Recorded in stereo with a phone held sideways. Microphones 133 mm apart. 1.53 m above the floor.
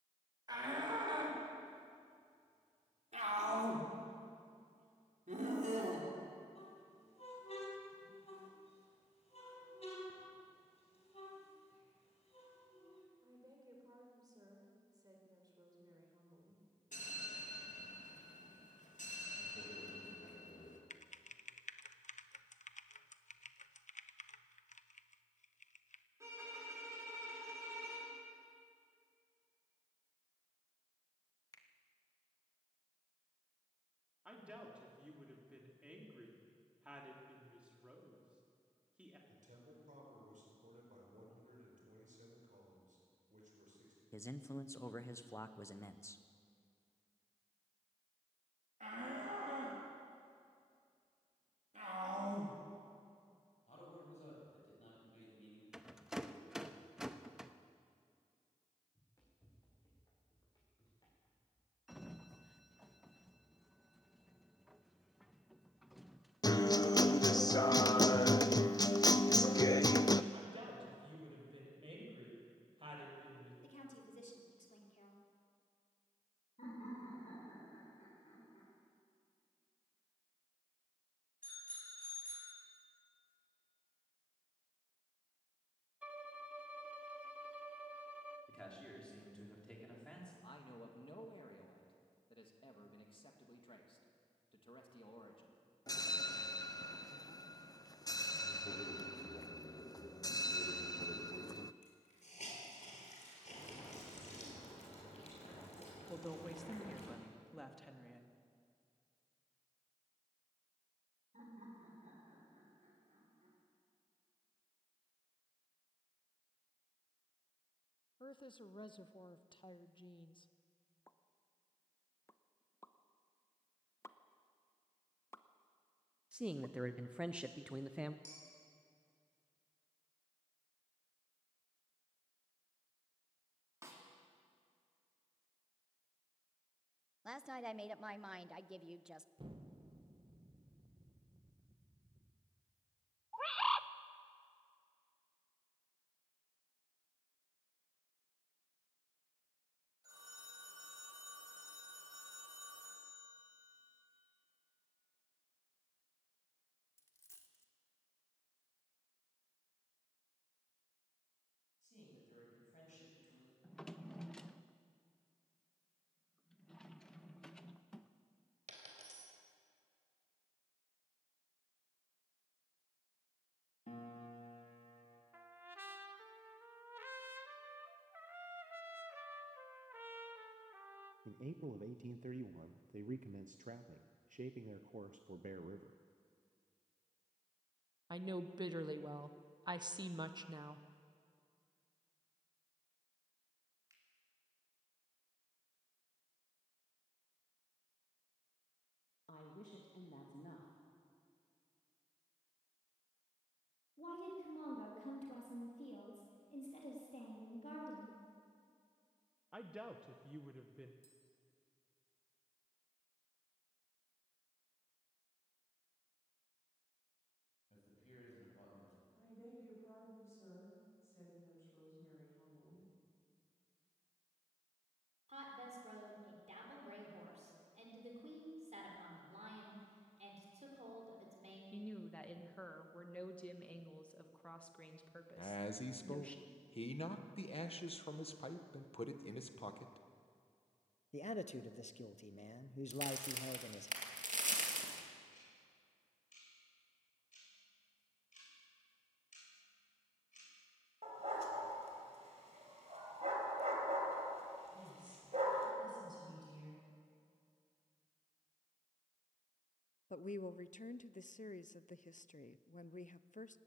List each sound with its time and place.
0.5 s a shout: 30° right (ahead or behind), 5.5 m; by 6.1 s 65° right (ahead or behind), 4 m
6.5 s a squeak: 55° left (ahead or behind), 5 m
13.2 s a woman speaking: 30° right (ahead or behind), 5 m
16.9 s a bell: 75° left (ahead or behind), 2.5 m
20.9 s typing on a keyboard: 70° left (ahead or behind), 0.7 m
26.2 s a violin: 25° right (ahead or behind), 5.5 m
31.5 s a finger snap: 30° left (ahead or behind), 1.3 m
34.2 s a woman speaking: 10° right (ahead or behind), 2.5 m
39.3 s a man speaking: 90° right, 6 m
44.1 s a man speaking: 20° left (ahead or behind), 1.0 m
48.8 s a shout: 70° right (ahead or behind), 3 m
53.7 s a man speaking: 60° left (ahead or behind), 8 m
55.7 s a rattle: 5° right (ahead or behind), 0.9 m
59.0 s running footsteps: 25° left (ahead or behind), 6 m; by 61.7 s 35° left (ahead or behind), 6.5 m
61.9 s a sliding door: centre (ahead or behind), 0.8 m
66.4 s a guitar: 30° left (ahead or behind), 0.5 m
70.3 s a woman speaking: 45° right (ahead or behind), 6.5 m
73.6 s a woman speaking: 75° left (ahead or behind), 3.5 m
76.6 s laughter: 65° left (ahead or behind), 5.5 m
81.4 s a bicycle bell: 85° left, 8 m
86.0 s a violin: 10° right (ahead or behind), 1.9 m
88.5 s a man speaking: 5° left (ahead or behind), 5 m
90.4 s a man speaking: 45° left (ahead or behind), 2.5 m
95.9 s a bell: 30° left (ahead or behind), 0.6 m
101.8 s a hiss: 70° left (ahead or behind), 4.5 m
103.5 s boiling: 60° left (ahead or behind), 6 m
106.1 s a woman speaking: centre (ahead or behind), 1.9 m
111.3 s laughter: 75° right (ahead or behind), 5.5 m
118.2 s a woman speaking: 40° left (ahead or behind), 0.9 m
121.1 s a pop: 20° left (ahead or behind), 0.7 m
126.3 s a man speaking: 10° right (ahead or behind), 0.6 m
128.2 s dishes clattering: 60° left (ahead or behind), 8.5 m
133.8 s a snare drum: 25° right (ahead or behind), 3 m
137.2 s a woman speaking: 5° right (ahead or behind), 0.6 m
139.4 s an explosion: 40° right (ahead or behind), 1.2 m
143.3 s a bird: 5° left (ahead or behind), 0.5 m
150.0 s a phone ringing: 30° right (ahead or behind), 5.5 m
157.0 s a dropped coin: 20° left (ahead or behind), 1.5 m
161.8 s a man speaking: 75° left (ahead or behind), 7.5 m
163.6 s a drawer: 5° left (ahead or behind), 0.8 m
168.7 s a dropped coin: 65° right (ahead or behind), 3.5 m
173.9 s a piano: 65° left (ahead or behind), 2.5 m
175.3 s a trumpet: 15° right (ahead or behind), 1.1 m
181.2 s a man speaking: 80° right, 0.6 m
188.1 s a woman speaking: 35° right (ahead or behind), 1.0 m
193.9 s a finger snap: 25° right (ahead or behind), 4 m
199.3 s a woman speaking: 75° left (ahead or behind), 2 m
204.0 s a woman speaking: 65° left (ahead or behind), 2.5 m
209.5 s a woman speaking: 10° right (ahead or behind), 0.9 m
211.0 s tapping: 55° left (ahead or behind), 3 m
217.7 s a man speaking: 60° left (ahead or behind), 7.5 m
219.1 s a woman speaking: 20° left (ahead or behind), 8.5 m
225.3 s a woman speaking: 65° right (ahead or behind), 5 m
231.7 s a woman speaking: 10° left (ahead or behind), 1.7 m
235.4 s a man speaking: 50° left (ahead or behind), 1.2 m
241.1 s a man speaking: 65° left (ahead or behind), 0.8 m
242.9 s a crack: 80° right, 2 m
245.3 s ticking: 90° left, 7 m
251.0 s a dog barking: 60° right (ahead or behind), 3.5 m
254.7 s a woman speaking: 35° right (ahead or behind), 9 m
260.1 s a woman speaking: 80° left, 0.5 m